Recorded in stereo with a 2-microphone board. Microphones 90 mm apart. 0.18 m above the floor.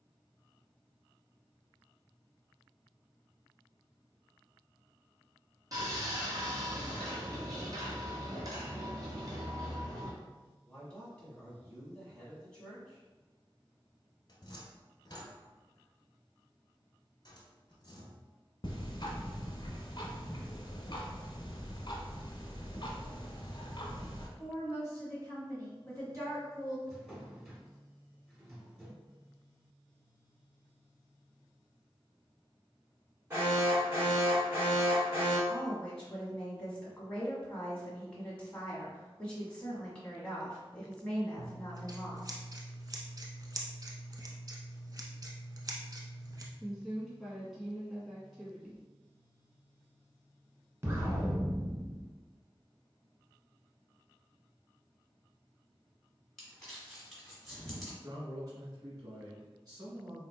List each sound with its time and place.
5.7 s sawing: 40° right (ahead or behind), 1.2 m
10.7 s a man speaking: 10° left (ahead or behind), 1.2 m
14.3 s a cupboard door: 45° left (ahead or behind), 0.9 m
18.6 s ticking: 50° left (ahead or behind), 0.7 m
24.4 s a woman speaking: 35° right (ahead or behind), 1.8 m
26.9 s a drawer: centre (ahead or behind), 0.9 m
33.3 s an alarm: 25° right (ahead or behind), 1.8 m
35.5 s a woman speaking: 10° left (ahead or behind), 1.0 m
41.4 s scissors: 40° right (ahead or behind), 0.5 m
46.6 s a woman speaking: 5° right (ahead or behind), 1.7 m
50.8 s an explosion: 25° right (ahead or behind), 1.0 m
56.4 s crumpling: 5° left (ahead or behind), 1.3 m
58.0 s a man speaking: 45° right (ahead or behind), 1.5 m